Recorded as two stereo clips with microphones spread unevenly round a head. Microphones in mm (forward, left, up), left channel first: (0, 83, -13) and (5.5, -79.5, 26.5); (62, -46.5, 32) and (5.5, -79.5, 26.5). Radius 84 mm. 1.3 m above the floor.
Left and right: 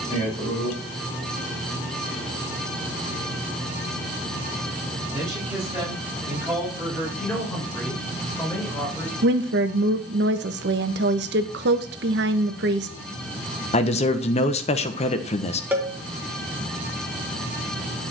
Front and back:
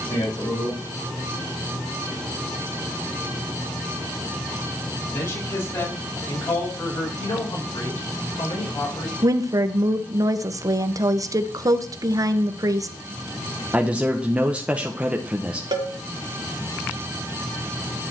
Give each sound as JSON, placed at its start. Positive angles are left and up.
{"t": 0.1, "sound": "a man speaking", "azimuth_deg": 35, "distance_m": 7.0}
{"t": 5.1, "sound": "a man speaking", "azimuth_deg": -5, "distance_m": 7.0}
{"t": 7.2, "sound": "a man speaking", "azimuth_deg": 10, "distance_m": 5.0}
{"t": 9.2, "sound": "a woman speaking", "azimuth_deg": -115, "distance_m": 1.3}
{"t": 13.7, "sound": "a man speaking", "azimuth_deg": 135, "distance_m": 1.3}
{"t": 15.7, "sound": "a cowbell", "azimuth_deg": -170, "distance_m": 1.8}